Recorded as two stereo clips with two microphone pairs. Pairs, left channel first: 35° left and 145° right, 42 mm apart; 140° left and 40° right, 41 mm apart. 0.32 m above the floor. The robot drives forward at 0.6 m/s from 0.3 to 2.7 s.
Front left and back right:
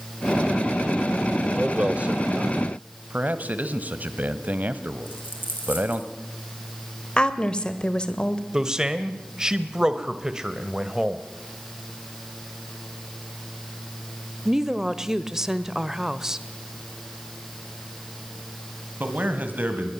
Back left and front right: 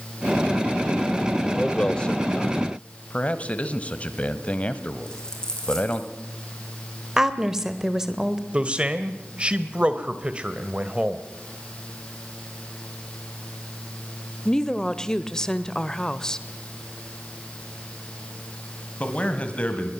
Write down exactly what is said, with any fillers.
Oh, well, said perhaps it isn't such a bad thing after all, but I don't... Abner said there was an old... So saying, she broke her pitcher and went home. Neither ought you to send to our house. But where has there been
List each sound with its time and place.
1.6 s a man speaking: 165° right, 1.0 m; by 6.1 s 175° right, 1.4 m
5.1 s a dropped coin: 65° left, 5 m
7.2 s a woman speaking: 15° left, 1.5 m
8.5 s a man speaking: 85° right, 1.4 m
14.4 s a woman speaking: 175° left, 0.9 m
19.0 s a man speaking: 170° right, 2.5 m